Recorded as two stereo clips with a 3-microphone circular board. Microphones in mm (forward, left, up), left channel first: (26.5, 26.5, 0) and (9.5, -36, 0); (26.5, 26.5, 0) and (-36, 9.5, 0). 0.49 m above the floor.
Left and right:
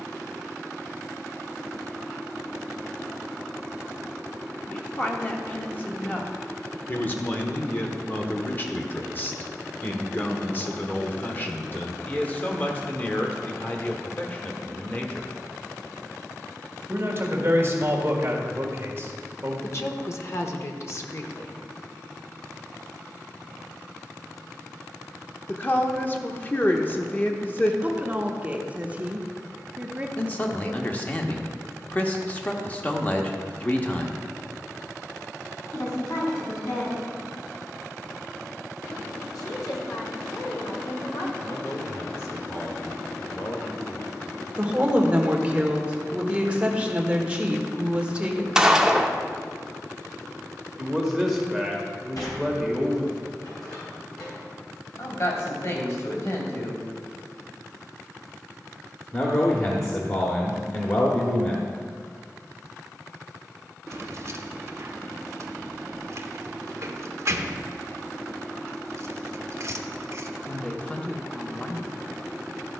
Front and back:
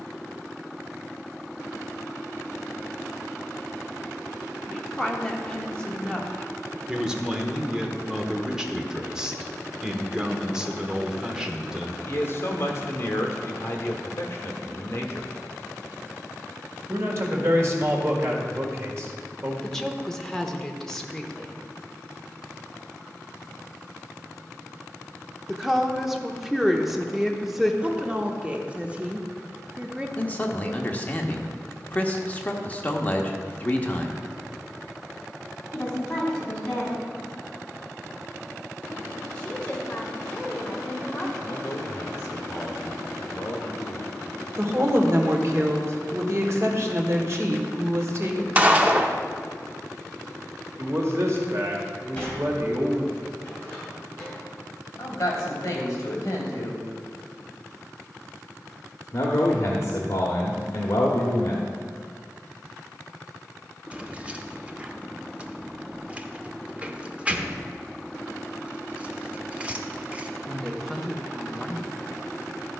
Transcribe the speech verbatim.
Find that penance enough. He was plainly yet rather richly dressed, in garments of an old-fashioned and he is so much the nearer to the ideal perfection of human nature. Bruno took a very small book out of the bookcase. Oh. The joke was hazarded discreetly. The colonists were furious at the Inquisition. Pump an old gate, says he. Regret and suddenly understanding, Pris struck the stone ledge three times. The whole of them were killed, with the exception of their chief, who was taken. It was this fact which led the old. I've got some things to attend to. Now go hence, said Balin, and well be you met.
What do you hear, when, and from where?
4.7 s a woman speaking: 80° left, 1.1 m
6.9 s a man speaking: 125° left, 1.1 m
12.1 s a man speaking: 25° left, 1.3 m
16.9 s a man speaking: 140° right, 1.6 m
19.6 s a woman speaking: 95° left, 1.0 m
25.5 s a woman speaking: 115° left, 0.8 m
27.8 s a woman speaking: 125° right, 0.9 m
30.2 s a man speaking: 45° left, 1.0 m
35.7 s a woman speaking: 90° left, 4 m
39.4 s a woman speaking: 85° left, 2 m
41.4 s a man speaking: 50° left, 1.7 m
44.6 s a woman speaking: 170° right, 1.4 m
48.5 s a gunshot: 165° right, 0.7 m
50.8 s a man speaking: 165° left, 2 m
52.1 s a sliding door: 85° left, 4 m
55.0 s a woman speaking: 50° left, 3 m
59.1 s a man speaking: 35° left, 1.1 m
63.9 s keys jangling: 105° right, 0.7 m
70.5 s a woman speaking: 100° left, 0.7 m